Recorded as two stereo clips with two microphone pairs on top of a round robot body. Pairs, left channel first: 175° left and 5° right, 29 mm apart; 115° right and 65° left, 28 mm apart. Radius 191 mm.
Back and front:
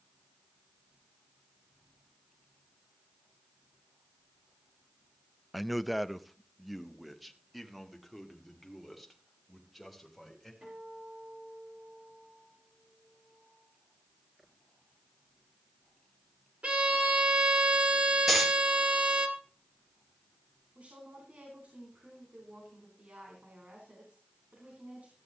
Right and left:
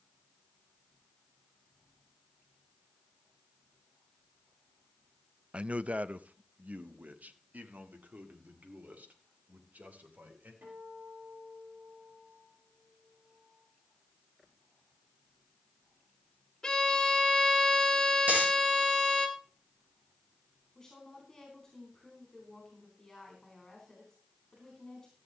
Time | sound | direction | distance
5.5 | a man speaking | 85° left | 0.5 m
10.6 | a guitar | 50° left | 5 m
16.6 | a violin | 45° right | 2.5 m
18.3 | a dropped coin | 70° left | 5 m
20.8 | a woman speaking | 40° right | 4.5 m